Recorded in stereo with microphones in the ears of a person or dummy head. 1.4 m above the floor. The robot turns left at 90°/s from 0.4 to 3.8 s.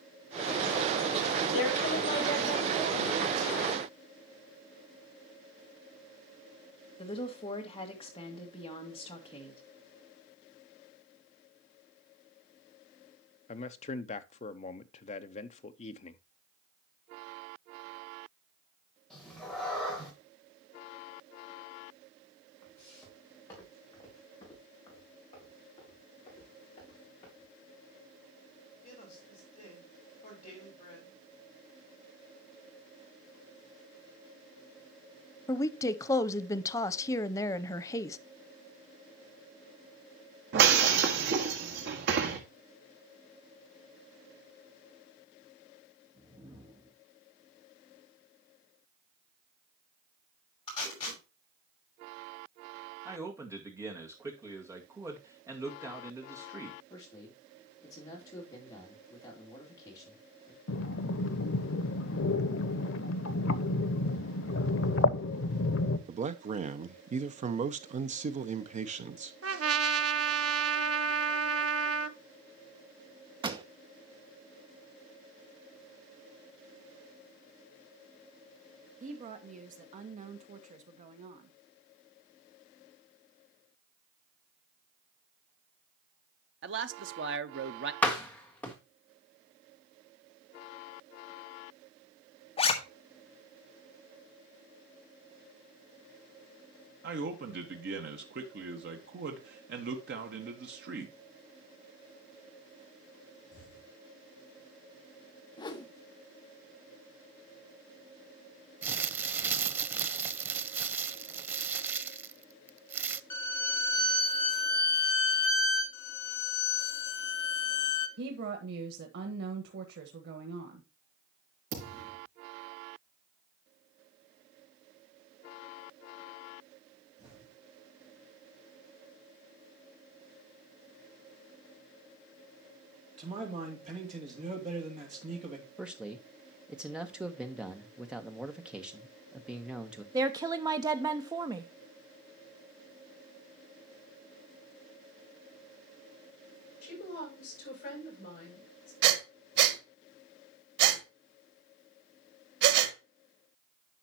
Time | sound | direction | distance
1.5 | a woman speaking | 85° left | 5 m
7.0 | a woman speaking | 30° left (ahead or behind) | 1.7 m
13.5 | a man speaking | 40° left (ahead or behind) | 0.6 m
19.1 | a cat meowing | 10° left (ahead or behind) | 3 m
22.6 | footsteps | 20° left (ahead or behind) | 4.5 m
28.8 | a man speaking | 40° left (ahead or behind) | 7 m
35.5 | a woman speaking | 20° left (ahead or behind) | 0.5 m
40.5 | breaking glass | 55° right (ahead or behind) | 1.7 m
46.1 | a whoosh | 10° right (ahead or behind) | 2.5 m
50.7 | tape being pulled | 30° left (ahead or behind) | 6.5 m
53.0 | a man speaking | 10° right (ahead or behind) | 1.9 m
56.9 | a man speaking | 20° left (ahead or behind) | 3.5 m
60.7 | breathing | 75° left (ahead or behind) | 0.7 m
66.1 | a man speaking | 35° right (ahead or behind) | 0.6 m
69.4 | a trumpet | 75° right (ahead or behind) | 0.7 m
73.4 | a pop | 20° right (ahead or behind) | 0.7 m
79.0 | a woman speaking | 35° right (ahead or behind) | 1.2 m
86.6 | a man speaking | 55° right (ahead or behind) | 0.7 m
88.0 | a door slam | 15° left (ahead or behind) | 1.5 m
92.6 | a zipper | 35° left (ahead or behind) | 1.3 m
97.0 | a man speaking | 55° right (ahead or behind) | 1.4 m
103.5 | an explosion | 80° left | 5.5 m
105.6 | a whoosh | 30° left (ahead or behind) | 1.0 m
108.8 | crumpling | 15° right (ahead or behind) | 0.5 m
113.3 | a violin | 15° left (ahead or behind) | 2.5 m
115.9 | a violin | 70° left (ahead or behind) | 0.7 m
118.2 | a woman speaking | 70° right (ahead or behind) | 1.3 m
121.7 | a thud | 50° right (ahead or behind) | 4.5 m
127.2 | an explosion | centre (ahead or behind) | 3.5 m
133.2 | a man speaking | 30° right (ahead or behind) | 2.5 m
135.8 | a man speaking | centre (ahead or behind) | 0.8 m
140.1 | a woman speaking | 15° right (ahead or behind) | 0.8 m
146.8 | a woman speaking | 45° left (ahead or behind) | 6.5 m
149.0 | breathing | 70° right (ahead or behind) | 1.4 m